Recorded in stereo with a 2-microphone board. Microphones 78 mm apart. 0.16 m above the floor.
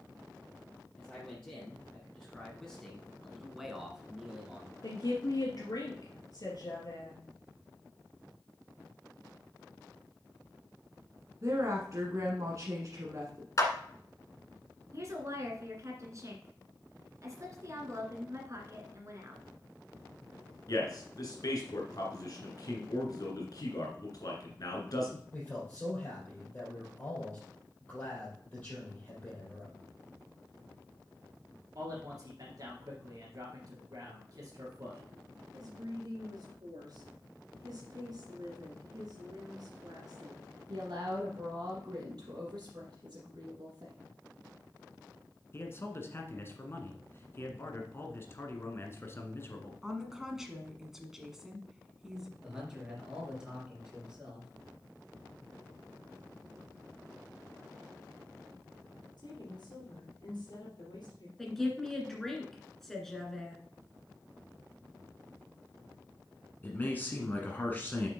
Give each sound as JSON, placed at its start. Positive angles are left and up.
{"t": 1.0, "sound": "a man speaking", "side_deg": 15, "distance_m": 3.5}
{"t": 4.8, "sound": "a woman speaking", "side_deg": 55, "distance_m": 3.0}
{"t": 11.4, "sound": "a woman speaking", "side_deg": -45, "distance_m": 1.4}
{"t": 13.6, "sound": "a clap", "side_deg": 45, "distance_m": 1.6}
{"t": 14.9, "sound": "a woman speaking", "side_deg": -40, "distance_m": 2.5}
{"t": 20.7, "sound": "a man speaking", "side_deg": 50, "distance_m": 2.0}
{"t": 25.3, "sound": "a man speaking", "side_deg": 20, "distance_m": 4.0}
{"t": 31.8, "sound": "a man speaking", "side_deg": -55, "distance_m": 3.0}
{"t": 35.5, "sound": "a woman speaking", "side_deg": -55, "distance_m": 3.0}
{"t": 40.7, "sound": "a woman speaking", "side_deg": -55, "distance_m": 3.0}
{"t": 45.5, "sound": "a man speaking", "side_deg": 30, "distance_m": 1.4}
{"t": 49.8, "sound": "a woman speaking", "side_deg": -5, "distance_m": 1.4}
{"t": 52.4, "sound": "a man speaking", "side_deg": -10, "distance_m": 3.5}
{"t": 59.2, "sound": "a woman speaking", "side_deg": 65, "distance_m": 3.0}
{"t": 61.4, "sound": "a woman speaking", "side_deg": 5, "distance_m": 2.5}
{"t": 66.6, "sound": "a man speaking", "side_deg": 25, "distance_m": 1.4}